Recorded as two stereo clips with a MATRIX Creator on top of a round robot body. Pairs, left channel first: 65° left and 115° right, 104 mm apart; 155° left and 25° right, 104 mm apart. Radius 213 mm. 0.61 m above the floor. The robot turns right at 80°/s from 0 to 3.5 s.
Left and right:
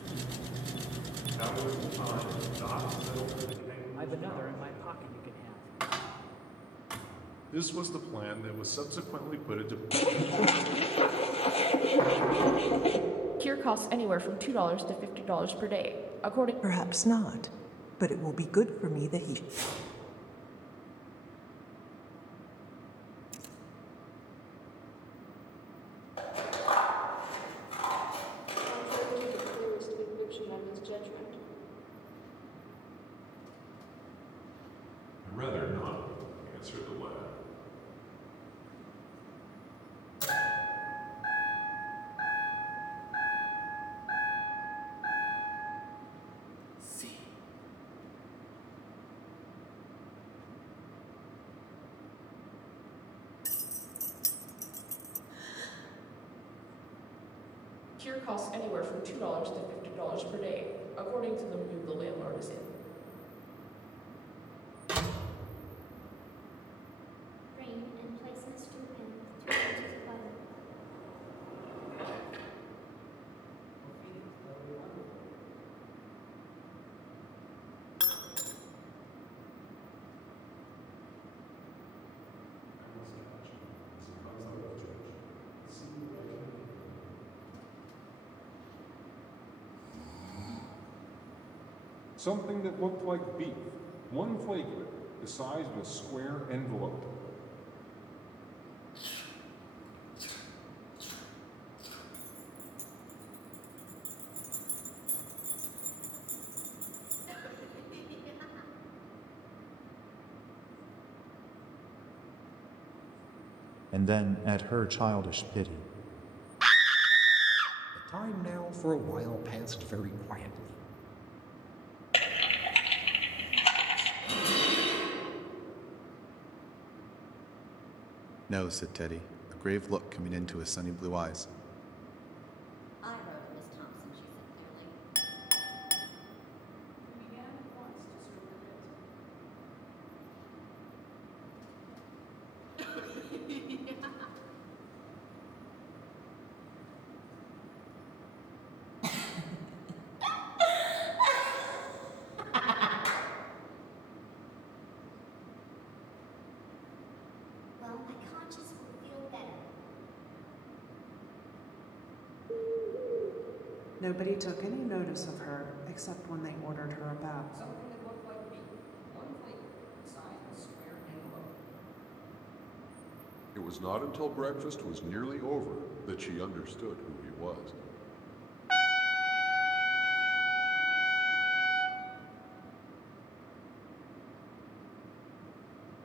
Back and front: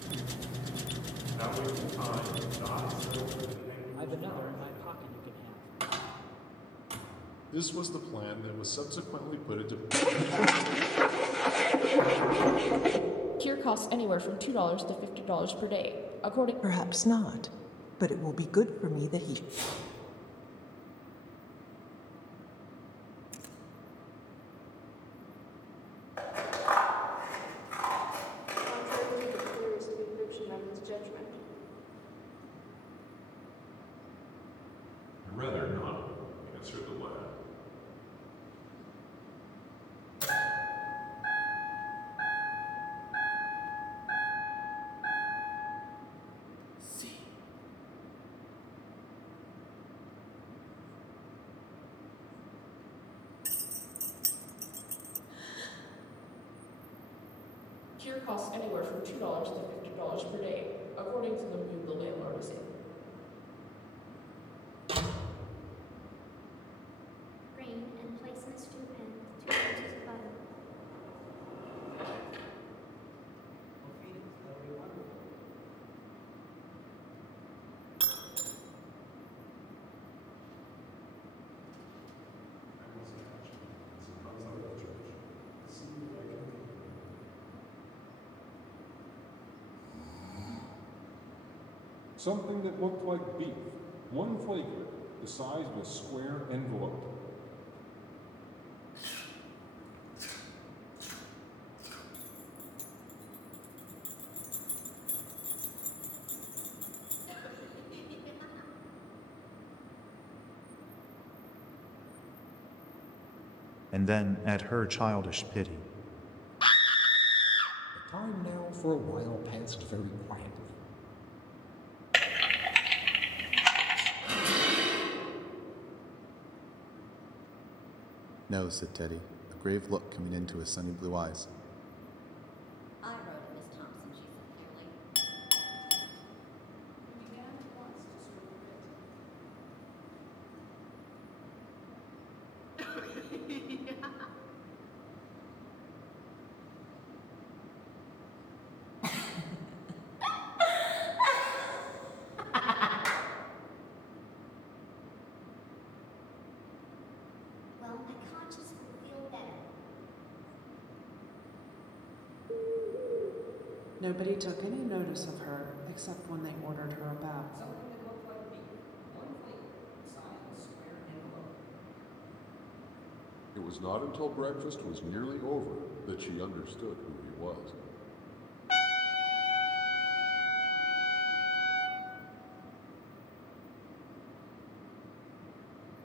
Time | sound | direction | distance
1.3 | a man speaking | 10° left | 7.5 m
4.0 | a man speaking | 50° right | 1.6 m
5.8 | a cupboard door | 35° right | 1.3 m
7.5 | a man speaking | 175° left | 1.5 m
9.9 | dishes clattering | 70° left | 0.7 m
12.0 | knocking | 115° left | 5.5 m
13.4 | a woman speaking | 175° left | 1.0 m
16.6 | a woman speaking | 120° left | 0.8 m
19.5 | a whoosh | 175° right | 5.5 m
23.3 | a finger snap | 95° right | 1.8 m
26.2 | scissors | 85° left | 1.9 m
28.7 | a woman speaking | 100° left | 2.5 m
35.2 | a man speaking | 160° left | 6 m
40.2 | a chime | 115° left | 4.5 m
46.5 | whispering | 130° left | 2.5 m
53.5 | keys jangling | 25° left | 0.7 m
55.3 | a gasp | 170° right | 3 m
58.0 | a woman speaking | 155° left | 4 m
64.9 | a door slam | 40° right | 1.7 m
67.5 | a woman speaking | 110° right | 2.5 m
69.5 | a clunk | 140° left | 5.5 m
73.8 | a man speaking | 95° left | 7 m
78.0 | breaking glass | 30° right | 1.8 m
82.8 | a man speaking | 105° left | 7 m
89.8 | snoring | 155° right | 6 m
92.2 | a man speaking | 30° right | 1.3 m
99.0 | chewing | 95° left | 3 m
102.1 | keys jangling | straight behind | 2 m
107.3 | laughter | 175° left | 4 m
113.9 | a man speaking | 105° right | 0.7 m
116.6 | a scream | 160° left | 1.4 m
118.0 | a man speaking | 150° left | 1.3 m
122.1 | typing on a keyboard | 65° left | 1.1 m
124.2 | dishes clattering | 60° left | 2.5 m
128.5 | a man speaking | 30° right | 0.7 m
133.0 | a woman speaking | 115° left | 2 m
135.2 | a clink | 130° left | 0.6 m
137.1 | a woman speaking | 145° left | 6.5 m
142.8 | laughter | 125° right | 2 m
149.0 | a giggle | 130° right | 1.6 m
153.1 | a clap | 70° left | 2.5 m
157.8 | a woman speaking | 160° right | 4.5 m
162.5 | a bird | 50° right | 0.7 m
164.0 | a woman speaking | 10° left | 1.4 m
167.5 | a man speaking | 160° left | 6 m
173.6 | a man speaking | 155° left | 1.4 m
178.7 | a trumpet | 150° left | 0.5 m